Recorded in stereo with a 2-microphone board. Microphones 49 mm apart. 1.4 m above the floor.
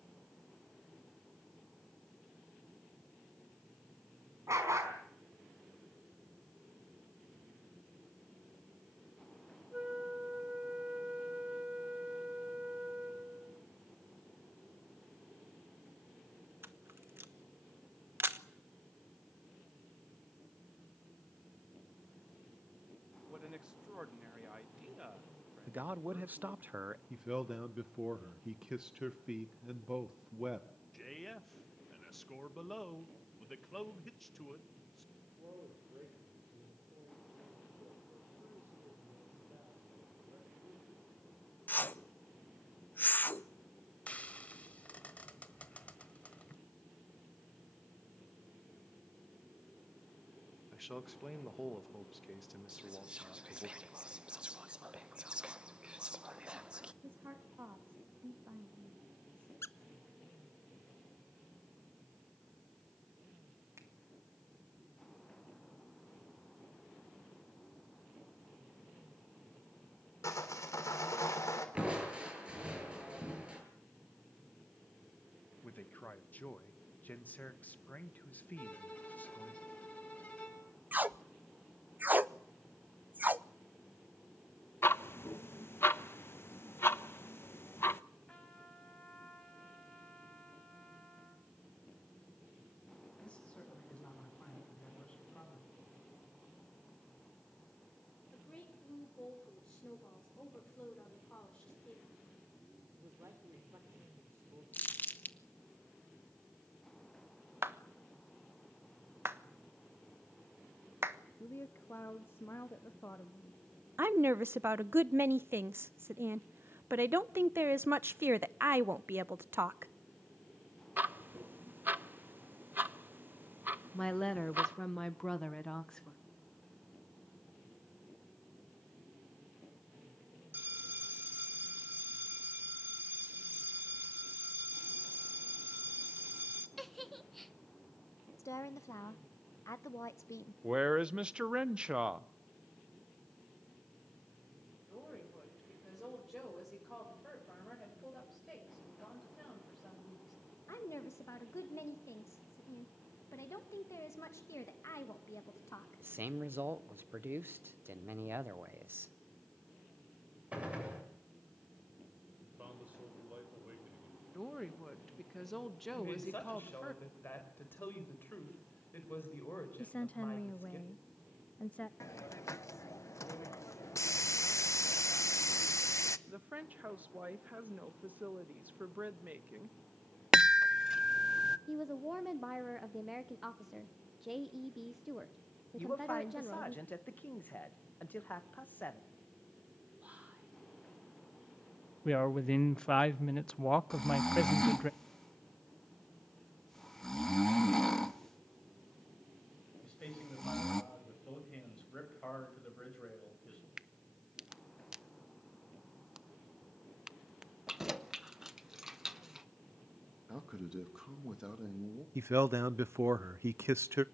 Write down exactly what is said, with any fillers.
What an extraordinary idea. God would have stopped her. He fell down before her. He kissed her feet, and both wept. J F and a score below with a clove hitched to it. I shall explain the whole of Hope's case to Mister Walson's physician. His heart throbbed inside him. With a cry of joy, Genseric sprang to his feet and exclaimed, snowballs overflowed on the polished skin. It was like the reflection of the school. Julia Cloud smiled at the thought of them. I'm nervous about a good many things, said Anne, but I don't think there is much fear that I won't be able to talk. My letter was from my brother at Oxford. Stir in the flour. Add the whites beaten. Where is Mister Renshaw? Rory worked because old Joe, as he called the fur farmer, had pulled up stakes and gone to town for some weeks. I'm nervous about a good many things, said Anne, but I don't think there is much fear that I won't be able to talk. The same result was produced in many other ways. Found the silver light awakening. Dory worked because old Joe, as he called the fur that, that, to tell you the truth, it was the origin. She sent Henry away and sat. The French housewife has no facilities for bread making. He was a warm admirer of the American officer, J E B Stuart, the you Confederate will find general. The sergeant at the King's Head until half past seven. Why? We are within five minutes' walk of my present address. He's facing the fire with both hands gripped hard to the bridge rail. His How could it have come without any war? He fell down before her. He kissed her.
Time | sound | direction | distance
4.5 | a dog barking | 80° right | 5 m
9.7 | a flute | 25° right (ahead or behind) | 0.7 m
16.6 | a camera shutter | 50° right (ahead or behind) | 1.2 m
23.3 | a man speaking | 15° right (ahead or behind) | 2 m
25.7 | a man speaking | 35° right (ahead or behind) | 0.6 m
27.1 | a man speaking | 15° right (ahead or behind) | 1.0 m
30.9 | a man speaking | 5° left (ahead or behind) | 1.6 m
35.2 | a man speaking | 50° right (ahead or behind) | 5 m
41.7 | a whoosh | 40° left (ahead or behind) | 0.6 m
44.1 | frying | 30° left (ahead or behind) | 1.5 m
50.7 | a man speaking | centre (ahead or behind) | 1.7 m
52.7 | whispering | 20° right (ahead or behind) | 0.7 m
57.0 | a woman speaking | 45° right (ahead or behind) | 2.5 m
59.6 | a squeak | 55° left (ahead or behind) | 0.6 m
63.8 | a finger snap | 65° right (ahead or behind) | 2.5 m
70.2 | sawing | 85° left | 3.5 m
71.8 | crushing | 20° right (ahead or behind) | 9 m
75.6 | a man speaking | 35° left (ahead or behind) | 1.6 m
78.6 | a violin | 25° left (ahead or behind) | 8 m
80.9 | tape being pulled | 35° right (ahead or behind) | 0.7 m
84.8 | ticking | 50° left (ahead or behind) | 0.7 m
88.3 | a trumpet | 20° left (ahead or behind) | 6 m
93.2 | a man speaking | 25° left (ahead or behind) | 9 m
98.3 | a woman speaking | 20° left (ahead or behind) | 4 m
102.9 | a man speaking | 60° right (ahead or behind) | 3.5 m
104.7 | crumpling | 35° left (ahead or behind) | 1.3 m
107.6 | a clap | 55° right (ahead or behind) | 1.4 m
111.4 | a woman speaking | 50° left (ahead or behind) | 1.0 m
114.0 | a woman speaking | 50° right (ahead or behind) | 0.6 m
121.0 | ticking | 40° right (ahead or behind) | 0.7 m
123.9 | a woman speaking | 15° left (ahead or behind) | 1.1 m
130.5 | a bell | 45° right (ahead or behind) | 1.2 m
136.8 | a giggle | 5° left (ahead or behind) | 1.0 m
138.4 | a woman speaking | 75° left (ahead or behind) | 0.8 m
140.6 | a man speaking | 20° right (ahead or behind) | 0.7 m
144.9 | a woman speaking | centre (ahead or behind) | 6.5 m
150.7 | a woman speaking | 70° left (ahead or behind) | 2.0 m
156.0 | a man speaking | 45° right (ahead or behind) | 1.0 m
160.5 | a gunshot | 30° right (ahead or behind) | 7 m
162.4 | a man speaking | 30° right (ahead or behind) | 6.5 m
164.3 | a woman speaking | 5° left (ahead or behind) | 1.6 m
165.9 | a woman speaking | 45° left (ahead or behind) | 5 m
169.8 | a woman speaking | 30° left (ahead or behind) | 0.5 m
172.0 | a hiss | 80° left | 0.8 m
176.3 | a woman speaking | 35° right (ahead or behind) | 1.2 m
180.3 | a chime | 15° right (ahead or behind) | 0.6 m
181.7 | a woman speaking | 5° right (ahead or behind) | 1.0 m
185.8 | a man speaking | 35° left (ahead or behind) | 1.6 m
190.0 | whispering | 30° right (ahead or behind) | 5.5 m
192.1 | a woman speaking | 15° left (ahead or behind) | 0.5 m
193.9 | snoring | 10° left (ahead or behind) | 1.3 m
199.8 | a man speaking | 20° left (ahead or behind) | 7.5 m
203.8 | a crack | 15° right (ahead or behind) | 0.6 m
207.7 | keys jangling | 10° right (ahead or behind) | 1.0 m
210.3 | a man speaking | 15° right (ahead or behind) | 2.5 m
212.2 | a man speaking | 55° right (ahead or behind) | 0.6 m